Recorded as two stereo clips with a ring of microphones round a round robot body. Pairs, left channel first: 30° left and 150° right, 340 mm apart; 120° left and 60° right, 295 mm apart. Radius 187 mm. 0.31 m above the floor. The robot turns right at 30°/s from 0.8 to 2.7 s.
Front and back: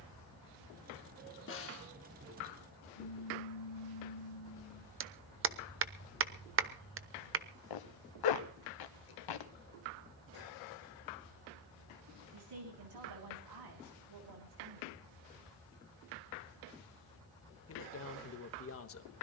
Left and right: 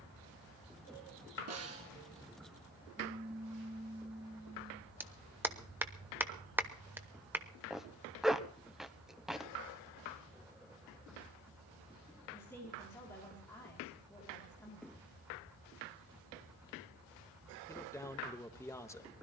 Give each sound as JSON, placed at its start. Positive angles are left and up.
{"t": 1.5, "sound": "a snare drum", "azimuth_deg": -25, "distance_m": 2.0}
{"t": 3.0, "sound": "a pop", "azimuth_deg": 15, "distance_m": 3.5}
{"t": 5.0, "sound": "a clap", "azimuth_deg": -140, "distance_m": 0.9}
{"t": 7.7, "sound": "a zipper", "azimuth_deg": 30, "distance_m": 1.3}
{"t": 12.3, "sound": "a woman speaking", "azimuth_deg": -160, "distance_m": 3.0}
{"t": 17.7, "sound": "a man speaking", "azimuth_deg": 45, "distance_m": 1.4}